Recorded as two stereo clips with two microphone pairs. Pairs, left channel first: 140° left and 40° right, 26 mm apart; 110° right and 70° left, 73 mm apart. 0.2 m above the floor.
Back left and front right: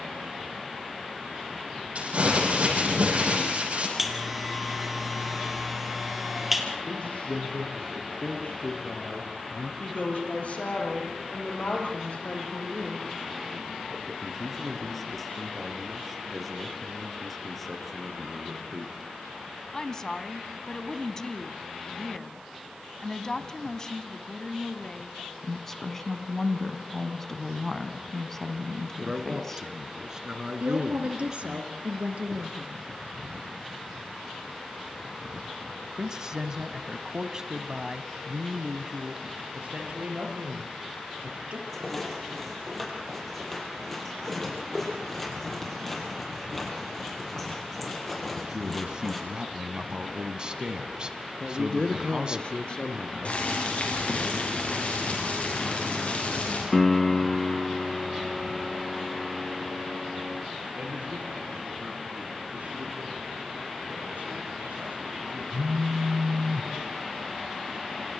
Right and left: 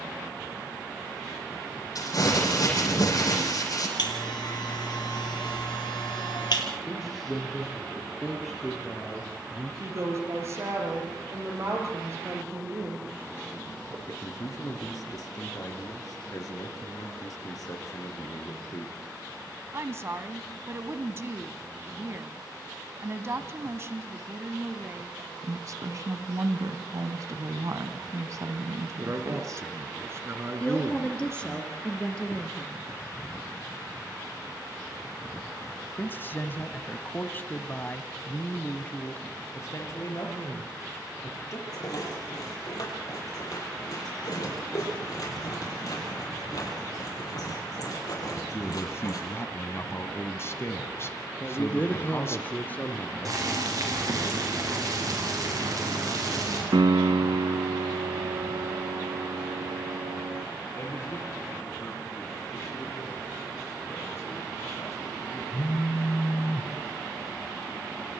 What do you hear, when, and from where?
1.9 s crumpling: 75° right, 8.5 m
4.0 s a buzzer: 125° right, 3.5 m
6.8 s a man speaking: 160° left, 5 m
9.8 s a woman speaking: 120° left, 6 m
14.1 s a man speaking: 135° right, 4 m
19.7 s a woman speaking: 90° left, 1.3 m
25.4 s a woman speaking: 70° left, 1.9 m
29.0 s a man speaking: 20° left, 2 m
30.6 s a woman speaking: 35° right, 3 m
36.0 s a man speaking: 80° right, 1.3 m
39.5 s a man speaking: 70° right, 4.5 m
41.7 s a rattle: 140° right, 6.5 m
48.2 s a man speaking: 75° right, 1.6 m
51.4 s a man speaking: 175° right, 3 m
53.2 s boiling: 105° left, 8 m
56.7 s a piano: 65° left, 0.6 m
60.7 s a man speaking: 55° right, 6.5 m
65.5 s a phone buzzing: 100° right, 1.7 m